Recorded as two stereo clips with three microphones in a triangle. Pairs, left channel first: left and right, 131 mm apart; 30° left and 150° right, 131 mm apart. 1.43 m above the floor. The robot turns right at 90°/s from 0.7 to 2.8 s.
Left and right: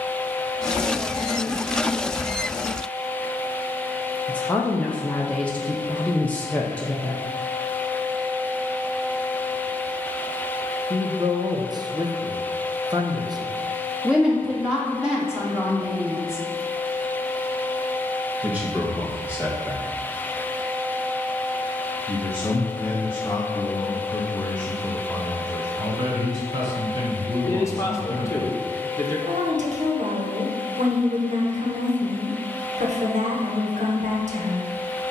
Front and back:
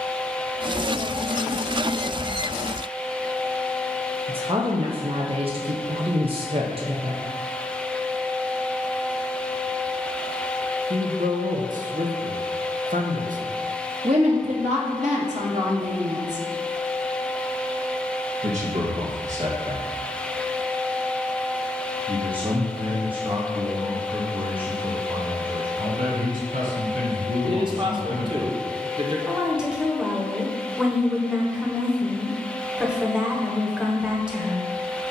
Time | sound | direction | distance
4.3 | a woman speaking | 170° left | 0.7 m
10.9 | a man speaking | 150° right | 1.0 m
14.0 | a woman speaking | 175° right | 2 m
18.4 | a man speaking | 170° right | 1.3 m
22.1 | a man speaking | 165° left | 0.9 m
25.8 | a man speaking | 150° right | 2.5 m
27.4 | a man speaking | 160° left | 1.4 m
29.3 | a woman speaking | 65° right | 1.3 m